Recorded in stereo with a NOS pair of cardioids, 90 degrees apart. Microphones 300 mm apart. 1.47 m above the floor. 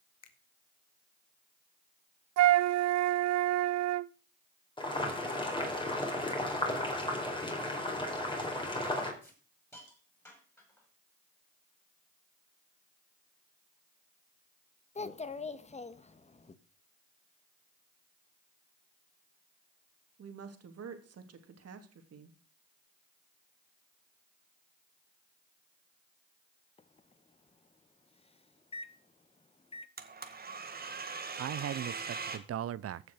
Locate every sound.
0.2 s a finger snap: 60° left, 1.8 m
2.4 s a flute: 65° right, 0.6 m
4.8 s boiling: 15° left, 4.5 m
9.2 s a hiss: 10° left, 5.5 m
14.9 s a child speaking: 25° left, 1.4 m
20.2 s a woman speaking: 55° right, 3 m
26.8 s a microwave: 20° left, 1.0 m
30.0 s a blender: 30° right, 2 m
31.4 s a man speaking: 55° right, 0.7 m